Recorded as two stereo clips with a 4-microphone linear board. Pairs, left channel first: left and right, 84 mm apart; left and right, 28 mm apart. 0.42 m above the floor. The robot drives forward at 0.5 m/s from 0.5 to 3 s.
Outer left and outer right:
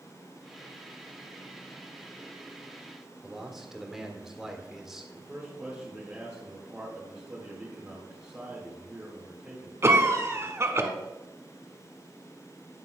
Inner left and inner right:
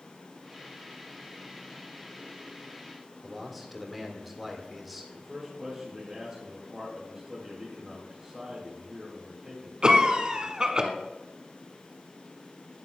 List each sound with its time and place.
3.2 s a man speaking: 5° right (ahead or behind), 1.6 m
5.2 s a man speaking: 15° right (ahead or behind), 2 m
9.8 s a cough: 30° right (ahead or behind), 1.1 m